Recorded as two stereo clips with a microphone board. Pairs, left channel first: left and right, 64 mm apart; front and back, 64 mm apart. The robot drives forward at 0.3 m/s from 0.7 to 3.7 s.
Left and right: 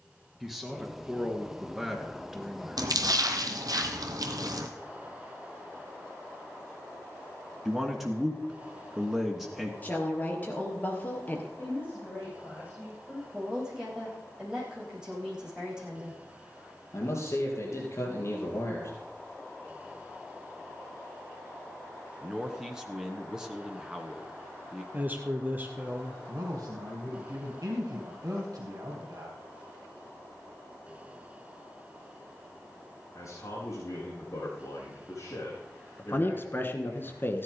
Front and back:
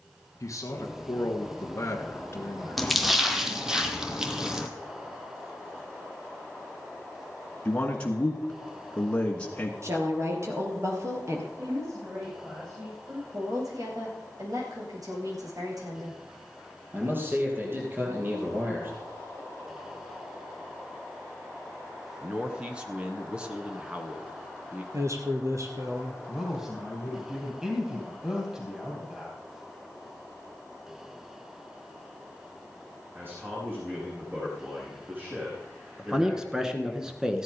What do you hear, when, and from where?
0.4 s a man speaking: 10° right, 1.8 m; by 3.8 s 20° right, 1.2 m
2.8 s a splash: 90° right, 1.4 m; by 4.7 s 100° right, 1.4 m
7.7 s a man speaking: 20° right, 1.4 m
9.8 s a woman speaking: 150° left, 3.5 m
11.6 s a woman speaking: 145° left, 8.5 m
13.3 s a woman speaking: 170° right, 7 m
16.9 s a man speaking: 130° left, 3.5 m
22.2 s a man speaking: 150° right, 1.4 m
24.9 s a man speaking: 150° right, 2.5 m
26.3 s a man speaking: 105° right, 3.5 m
33.1 s a man speaking: 125° left, 5.5 m
36.0 s a man speaking: 110° left, 1.4 m